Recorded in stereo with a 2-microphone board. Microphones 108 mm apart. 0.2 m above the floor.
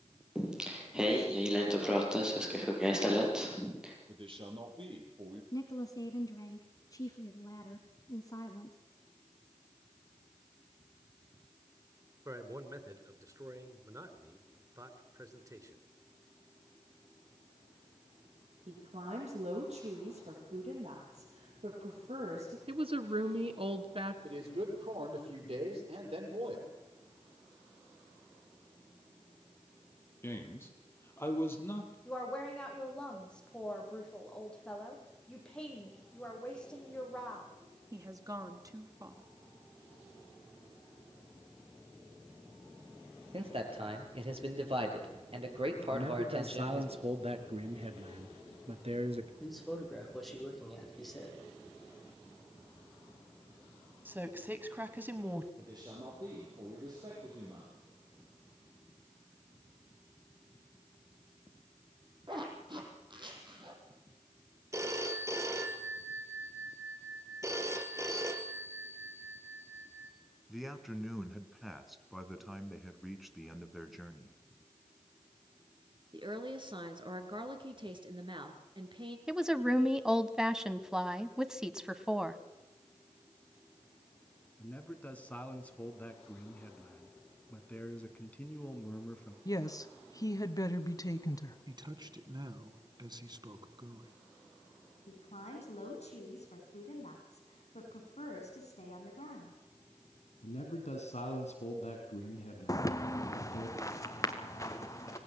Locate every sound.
0.3 s singing: 5° right (ahead or behind), 6 m
4.1 s a man speaking: 50° right (ahead or behind), 6 m
5.5 s a woman speaking: 30° left (ahead or behind), 1.7 m
12.2 s a man speaking: 30° right (ahead or behind), 2.5 m
18.7 s a woman speaking: 75° right (ahead or behind), 6.5 m
22.7 s a woman speaking: 55° right (ahead or behind), 2.5 m
24.2 s a man speaking: 65° right (ahead or behind), 7.5 m
30.2 s a man speaking: 20° left (ahead or behind), 4.5 m
32.0 s a woman speaking: 5° left (ahead or behind), 7 m
37.9 s a woman speaking: 30° right (ahead or behind), 2 m
43.3 s a man speaking: 55° right (ahead or behind), 4.5 m
45.9 s a man speaking: 60° right (ahead or behind), 2.5 m
49.4 s a man speaking: centre (ahead or behind), 7 m
54.0 s a woman speaking: 15° right (ahead or behind), 1.5 m
55.6 s a man speaking: 35° right (ahead or behind), 7.5 m
62.3 s a zipper: 45° right (ahead or behind), 5 m
64.7 s a phone ringing: 25° right (ahead or behind), 2.5 m
70.5 s a man speaking: centre (ahead or behind), 2 m
76.1 s a woman speaking: 45° right (ahead or behind), 3 m
79.3 s a woman speaking: 5° right (ahead or behind), 1.2 m
84.6 s a man speaking: 10° left (ahead or behind), 2.5 m
89.5 s a woman speaking: 35° left (ahead or behind), 1.2 m
91.7 s a man speaking: 40° right (ahead or behind), 1.9 m
95.1 s a woman speaking: 75° left (ahead or behind), 9.5 m
100.4 s a man speaking: 75° left (ahead or behind), 6 m
102.7 s footsteps: 30° left (ahead or behind), 0.5 m; by 105.2 s 25° left (ahead or behind), 4 m